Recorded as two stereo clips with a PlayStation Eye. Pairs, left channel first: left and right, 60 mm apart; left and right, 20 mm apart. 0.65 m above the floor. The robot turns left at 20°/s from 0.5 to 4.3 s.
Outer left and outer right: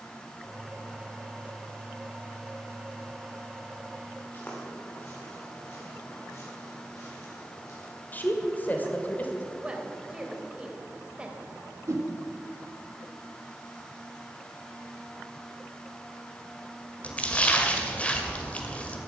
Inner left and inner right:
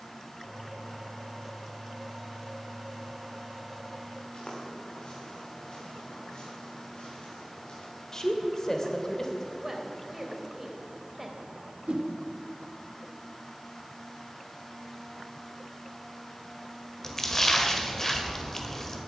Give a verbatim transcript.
She insists that there isn't a web clear between ten.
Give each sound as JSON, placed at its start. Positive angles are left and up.
{"t": 4.3, "sound": "footsteps", "side_deg": 40, "distance_m": 4.0}
{"t": 8.1, "sound": "a woman speaking", "side_deg": 30, "distance_m": 2.5}
{"t": 9.6, "sound": "a woman speaking", "side_deg": -15, "distance_m": 3.0}
{"t": 11.9, "sound": "a whoosh", "side_deg": -60, "distance_m": 1.7}
{"t": 17.0, "sound": "a splash", "side_deg": 20, "distance_m": 2.0}